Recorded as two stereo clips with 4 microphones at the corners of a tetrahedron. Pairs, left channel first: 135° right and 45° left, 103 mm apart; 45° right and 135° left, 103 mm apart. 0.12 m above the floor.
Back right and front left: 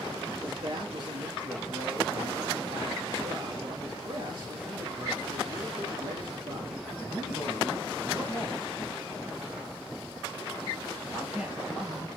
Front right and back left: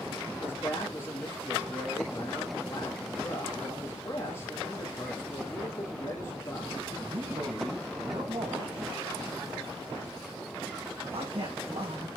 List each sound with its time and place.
0.4 s a man speaking: 15° left, 3 m
7.0 s a man speaking: 135° left, 5.5 m
11.1 s a man speaking: 130° left, 5.5 m